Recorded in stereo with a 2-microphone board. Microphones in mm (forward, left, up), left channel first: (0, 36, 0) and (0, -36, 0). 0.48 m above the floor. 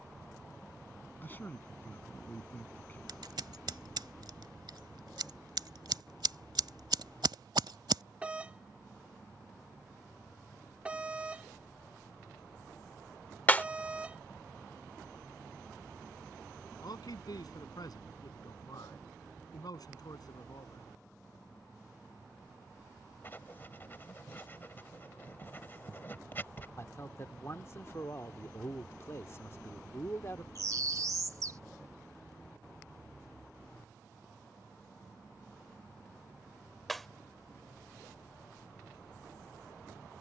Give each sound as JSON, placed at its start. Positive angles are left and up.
{"t": 1.2, "sound": "a man speaking", "side_deg": 30}
{"t": 3.1, "sound": "scissors", "side_deg": -80}
{"t": 8.2, "sound": "a doorbell", "side_deg": -20}
{"t": 13.5, "sound": "breaking glass", "side_deg": 20}
{"t": 16.8, "sound": "a man speaking", "side_deg": 65}
{"t": 23.2, "sound": "writing", "side_deg": 30}
{"t": 26.8, "sound": "a man speaking", "side_deg": 35}
{"t": 30.6, "sound": "a bird", "side_deg": -50}
{"t": 36.9, "sound": "breaking glass", "side_deg": 0}